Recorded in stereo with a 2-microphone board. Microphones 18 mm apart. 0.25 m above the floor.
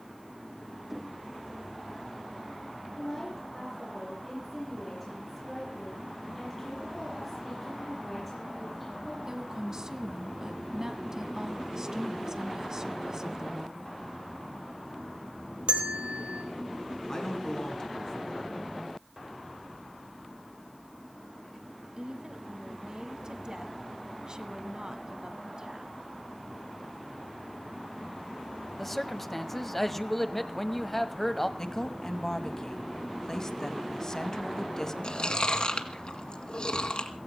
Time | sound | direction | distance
0.9 | knocking | 25° right (ahead or behind) | 2 m
3.0 | a woman speaking | 5° left (ahead or behind) | 7.5 m
9.3 | a woman speaking | 35° right (ahead or behind) | 1.8 m
15.7 | a bell | 85° right | 3 m
17.1 | a man speaking | 25° left (ahead or behind) | 3 m
22.0 | a woman speaking | 45° right (ahead or behind) | 1.7 m
28.8 | a man speaking | 10° left (ahead or behind) | 1.2 m
31.6 | a woman speaking | 30° left (ahead or behind) | 1.6 m
35.0 | chewing | 60° left (ahead or behind) | 1.9 m